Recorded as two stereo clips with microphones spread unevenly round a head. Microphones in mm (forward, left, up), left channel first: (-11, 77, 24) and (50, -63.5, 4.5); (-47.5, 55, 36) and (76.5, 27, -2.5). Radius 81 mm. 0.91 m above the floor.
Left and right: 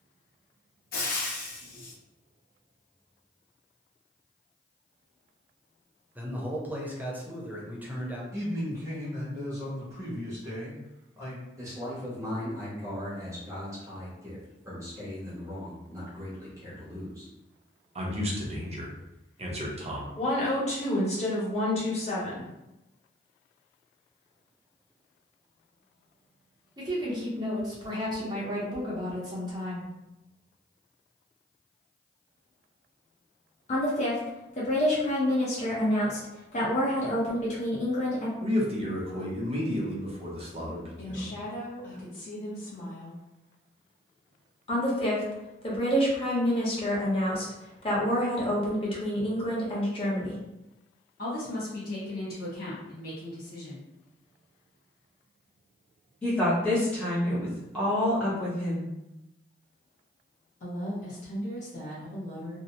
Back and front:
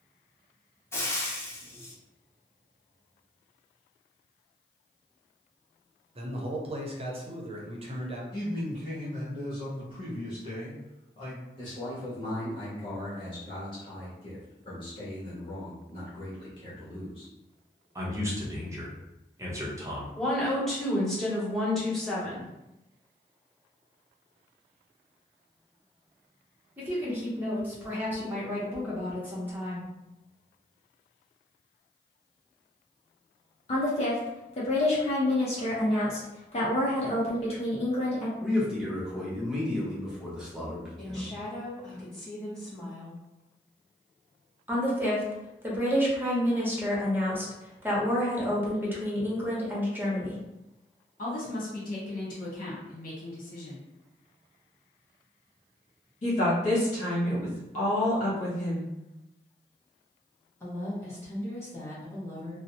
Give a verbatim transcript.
Then the whole place got smoother and we turned out. Evening came, and as on the previous day, I This life of mine I guard as God's high gift, from scathe and wrong, not greatly care to lose. I'm used to danger, answered Tom. one oh two instead of one two seven. If you can keep notes, perhaps you might write a book about it sometime. On the fifth, the British Prime Minister announced that war had opened between England and we of the Iroquois immediately before the slaughter began. In shadow, I could see them smile. On the fifth, the British Prime Minister announced that war had opened between England and Germany. All this must be taken into account in making decision. He thought this time it was all up with him. A love as tender as that of a lover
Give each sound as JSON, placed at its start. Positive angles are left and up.
{"t": 0.9, "sound": "frying", "azimuth_deg": 110, "distance_m": 0.7}
{"t": 6.2, "sound": "a man speaking", "azimuth_deg": 10, "distance_m": 0.7}
{"t": 8.3, "sound": "a man speaking", "azimuth_deg": -130, "distance_m": 1.4}
{"t": 11.6, "sound": "a man speaking", "azimuth_deg": -130, "distance_m": 1.2}
{"t": 17.9, "sound": "a man speaking", "azimuth_deg": -50, "distance_m": 0.7}
{"t": 20.2, "sound": "a woman speaking", "azimuth_deg": 70, "distance_m": 1.2}
{"t": 26.8, "sound": "a woman speaking", "azimuth_deg": -40, "distance_m": 0.7}
{"t": 33.7, "sound": "a woman speaking", "azimuth_deg": 135, "distance_m": 0.7}
{"t": 38.4, "sound": "a man speaking", "azimuth_deg": -75, "distance_m": 0.7}
{"t": 41.0, "sound": "a woman speaking", "azimuth_deg": 70, "distance_m": 0.7}
{"t": 44.7, "sound": "a woman speaking", "azimuth_deg": 55, "distance_m": 1.0}
{"t": 51.2, "sound": "a woman speaking", "azimuth_deg": 145, "distance_m": 1.0}
{"t": 56.2, "sound": "a woman speaking", "azimuth_deg": -160, "distance_m": 1.2}
{"t": 60.6, "sound": "a woman speaking", "azimuth_deg": 85, "distance_m": 0.8}